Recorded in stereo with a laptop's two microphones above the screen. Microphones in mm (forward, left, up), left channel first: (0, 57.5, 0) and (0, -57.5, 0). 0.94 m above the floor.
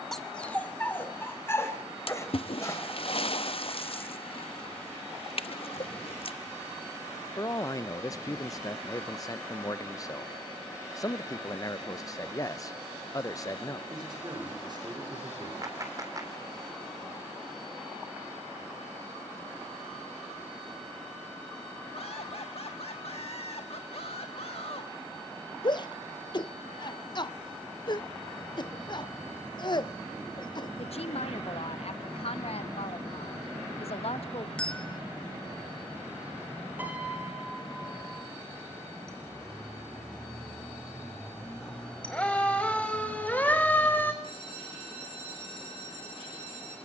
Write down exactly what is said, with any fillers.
For all I know, this Cuban stuff may have been sent from Morgan himself. Some of the people in Mariposa said yes, others said no. This experiment is slated to conclude. The G minor Ballade, after Conrad Mahler, is a logical...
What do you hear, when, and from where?
0.1 s a dog barking: 5° left (ahead or behind), 0.9 m; by 2.8 s 25° left (ahead or behind), 3 m
2.1 s a splash: 50° left (ahead or behind), 0.8 m
7.4 s a man speaking: 30° left (ahead or behind), 0.5 m
13.9 s a man speaking: 35° right (ahead or behind), 4.5 m
15.6 s a clap: 30° right (ahead or behind), 3.5 m
21.9 s laughter: 60° left (ahead or behind), 1.4 m
25.6 s a shout: 40° left (ahead or behind), 0.6 m
30.8 s a woman speaking: 60° left (ahead or behind), 1.4 m
34.6 s a bell: 10° left (ahead or behind), 1.1 m
36.8 s a piano: 15° right (ahead or behind), 4.5 m
39.1 s a siren: 5° left (ahead or behind), 7.5 m; by 44.1 s 15° left (ahead or behind), 4 m
44.2 s a bell: 45° left (ahead or behind), 7 m